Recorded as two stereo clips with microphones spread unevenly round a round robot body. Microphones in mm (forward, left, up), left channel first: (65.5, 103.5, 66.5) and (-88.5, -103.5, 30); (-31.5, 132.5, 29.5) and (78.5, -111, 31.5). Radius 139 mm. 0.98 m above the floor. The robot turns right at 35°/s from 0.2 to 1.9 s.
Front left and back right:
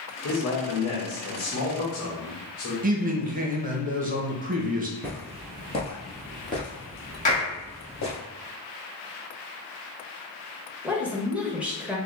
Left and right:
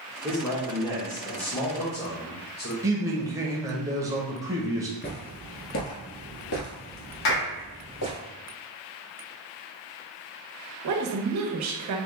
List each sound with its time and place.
0.2 s a man speaking: 30° left, 1.5 m; by 2.7 s 85° left, 1.5 m
2.8 s a man speaking: 140° right, 1.0 m
5.0 s footsteps: 115° left, 1.0 m; by 8.2 s 100° left, 2.5 m
7.2 s a clap: 120° left, 1.4 m
10.8 s a woman speaking: 45° right, 1.0 m